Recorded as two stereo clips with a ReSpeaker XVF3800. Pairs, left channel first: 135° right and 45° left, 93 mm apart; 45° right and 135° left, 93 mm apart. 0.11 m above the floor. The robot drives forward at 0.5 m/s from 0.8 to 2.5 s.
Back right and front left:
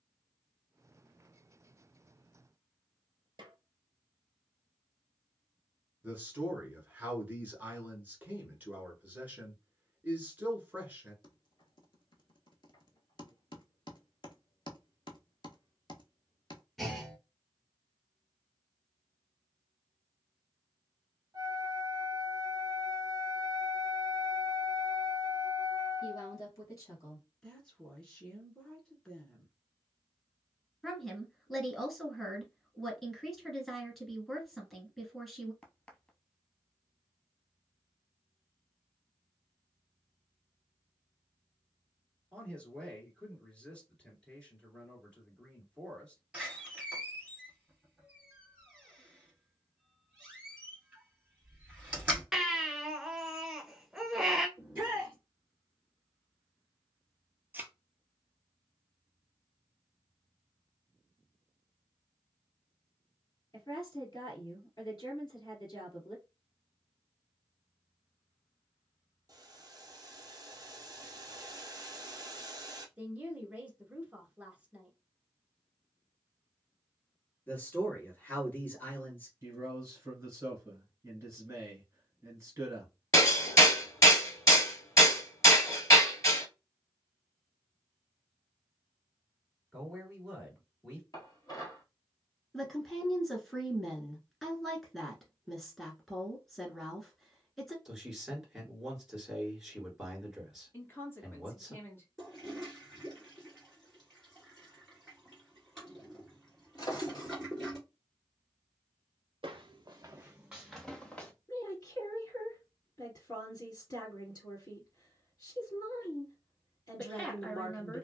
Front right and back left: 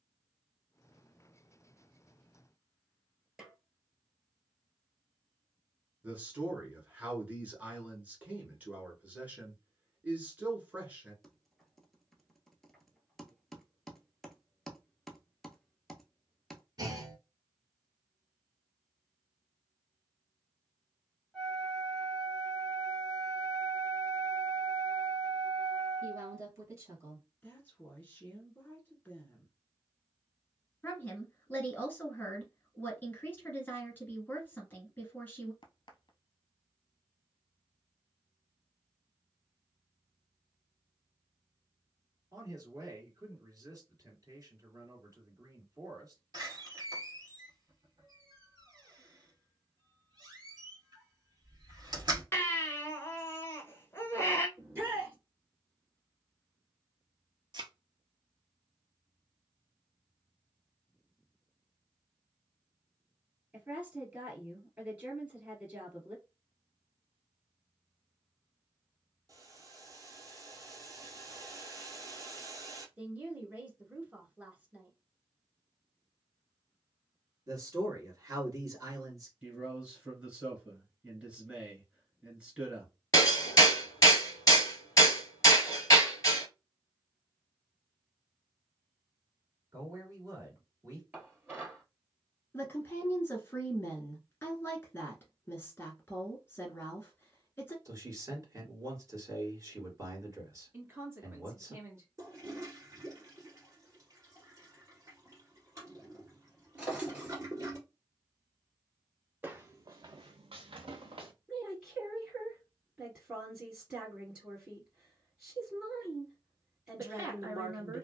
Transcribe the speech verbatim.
The story of how these islands came into our possession is still fresh at He wound up with a chuckle. That's why she invited them. From him, Letty also heard what increased her desire to be worth something before she went. On his way, he couldn't resist the temptation to run over to the Green Forest. If Rast had got you, or the Germans had had the job of lip. They nearly raised the roof off last night. The story of how these islands... He rose from the sofa in dismay and stood up. Go where we would, we... The companions of free men. I like that, Miss Stackpole, said Ralph. It's a... So she sent at once to say she would buy the dress. In consequence, and what's... he came into... May I carry her? Begged Phronsie, staggering to her feet. She's mine. And the dragging cat, the mark I remember.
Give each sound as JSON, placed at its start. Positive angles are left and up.
{"t": 3.4, "sound": "a snare drum", "azimuth_deg": 50, "distance_m": 0.8}
{"t": 6.0, "sound": "a man speaking", "azimuth_deg": 85, "distance_m": 1.2}
{"t": 11.2, "sound": "typing on a keyboard", "azimuth_deg": -130, "distance_m": 0.6}
{"t": 16.8, "sound": "a clunk", "azimuth_deg": 135, "distance_m": 0.8}
{"t": 21.3, "sound": "a flute", "azimuth_deg": 40, "distance_m": 1.0}
{"t": 26.0, "sound": "a woman speaking", "azimuth_deg": -175, "distance_m": 1.9}
{"t": 27.4, "sound": "a woman speaking", "azimuth_deg": -75, "distance_m": 1.3}
{"t": 30.8, "sound": "a woman speaking", "azimuth_deg": -50, "distance_m": 1.1}
{"t": 35.6, "sound": "a crack", "azimuth_deg": -60, "distance_m": 0.7}
{"t": 42.3, "sound": "a man speaking", "azimuth_deg": 150, "distance_m": 2.0}
{"t": 46.3, "sound": "a door slam", "azimuth_deg": 120, "distance_m": 1.7}
{"t": 52.3, "sound": "a baby crying", "azimuth_deg": -35, "distance_m": 0.6}
{"t": 54.6, "sound": "a shout", "azimuth_deg": 105, "distance_m": 1.6}
{"t": 57.5, "sound": "a thud", "azimuth_deg": 110, "distance_m": 0.6}
{"t": 63.5, "sound": "a woman speaking", "azimuth_deg": -155, "distance_m": 1.8}
{"t": 69.3, "sound": "boiling", "azimuth_deg": 90, "distance_m": 0.8}
{"t": 73.0, "sound": "a woman speaking", "azimuth_deg": 95, "distance_m": 1.1}
{"t": 77.5, "sound": "a man speaking", "azimuth_deg": 165, "distance_m": 1.5}
{"t": 79.4, "sound": "a man speaking", "azimuth_deg": 65, "distance_m": 1.4}
{"t": 83.1, "sound": "hammering", "azimuth_deg": -90, "distance_m": 0.9}
{"t": 89.7, "sound": "a man speaking", "azimuth_deg": 145, "distance_m": 2.0}
{"t": 91.1, "sound": "dishes clattering", "azimuth_deg": -160, "distance_m": 1.5}
{"t": 92.5, "sound": "a woman speaking", "azimuth_deg": -50, "distance_m": 1.2}
{"t": 97.8, "sound": "a man speaking", "azimuth_deg": 125, "distance_m": 1.6}
{"t": 100.7, "sound": "a woman speaking", "azimuth_deg": 180, "distance_m": 1.3}
{"t": 102.2, "sound": "a toilet flushing", "azimuth_deg": 140, "distance_m": 1.7}
{"t": 106.8, "sound": "a drawer", "azimuth_deg": -155, "distance_m": 1.4}
{"t": 109.4, "sound": "footsteps", "azimuth_deg": 65, "distance_m": 0.8}
{"t": 111.5, "sound": "a woman speaking", "azimuth_deg": -155, "distance_m": 1.9}
{"t": 117.0, "sound": "a woman speaking", "azimuth_deg": 160, "distance_m": 1.2}